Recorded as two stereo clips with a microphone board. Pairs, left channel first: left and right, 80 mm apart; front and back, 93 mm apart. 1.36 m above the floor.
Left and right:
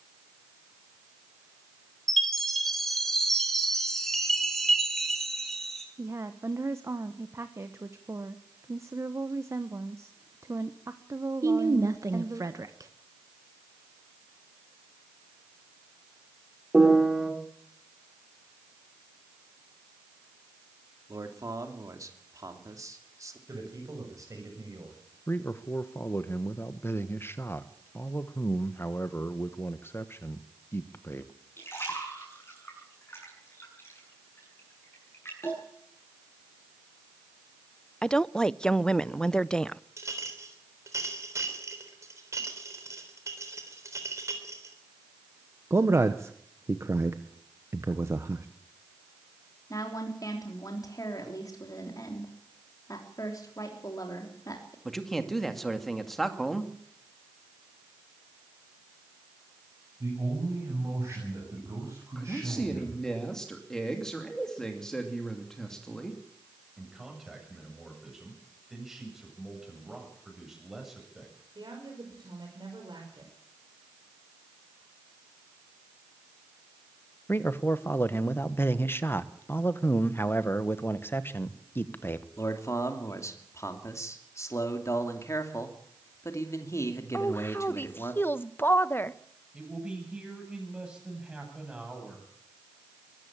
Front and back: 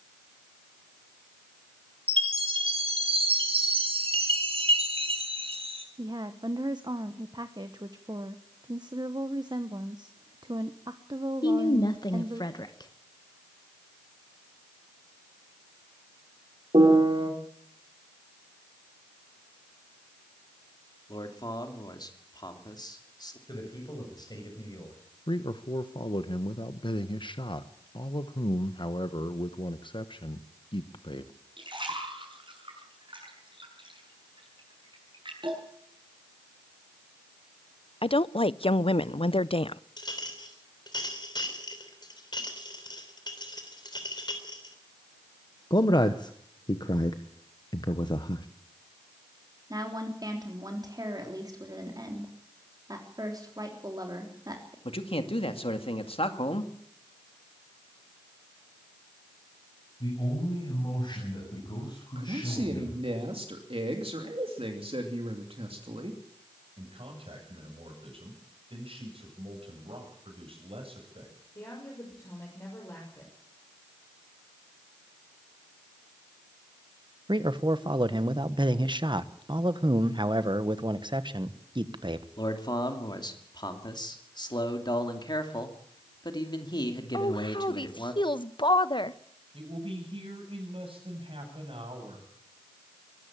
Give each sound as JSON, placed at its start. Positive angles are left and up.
{"t": 2.1, "sound": "a chime", "azimuth_deg": 175, "distance_m": 3.0}
{"t": 6.0, "sound": "a woman speaking", "azimuth_deg": -140, "distance_m": 1.1}
{"t": 11.4, "sound": "a woman speaking", "azimuth_deg": -40, "distance_m": 1.2}
{"t": 16.7, "sound": "a piano", "azimuth_deg": -170, "distance_m": 4.0}
{"t": 21.1, "sound": "a man speaking", "azimuth_deg": -40, "distance_m": 2.5}
{"t": 23.5, "sound": "a man speaking", "azimuth_deg": -45, "distance_m": 6.5}
{"t": 25.3, "sound": "a man speaking", "azimuth_deg": 30, "distance_m": 1.0}
{"t": 31.6, "sound": "a splash", "azimuth_deg": 150, "distance_m": 7.0}
{"t": 38.0, "sound": "a woman speaking", "azimuth_deg": 10, "distance_m": 0.5}
{"t": 40.0, "sound": "a clink", "azimuth_deg": -40, "distance_m": 3.5}
{"t": 45.7, "sound": "a man speaking", "azimuth_deg": -35, "distance_m": 1.1}
{"t": 49.7, "sound": "a woman speaking", "azimuth_deg": 135, "distance_m": 3.5}
{"t": 54.9, "sound": "a man speaking", "azimuth_deg": 5, "distance_m": 2.0}
{"t": 60.0, "sound": "a man speaking", "azimuth_deg": -40, "distance_m": 8.0}
{"t": 62.1, "sound": "a man speaking", "azimuth_deg": 175, "distance_m": 2.5}
{"t": 66.8, "sound": "a man speaking", "azimuth_deg": -175, "distance_m": 8.0}
{"t": 71.5, "sound": "a woman speaking", "azimuth_deg": -55, "distance_m": 5.5}
{"t": 77.3, "sound": "a man speaking", "azimuth_deg": 150, "distance_m": 1.3}
{"t": 82.4, "sound": "a man speaking", "azimuth_deg": 40, "distance_m": 2.5}
{"t": 87.1, "sound": "a woman speaking", "azimuth_deg": 30, "distance_m": 0.8}
{"t": 89.5, "sound": "a man speaking", "azimuth_deg": -170, "distance_m": 8.5}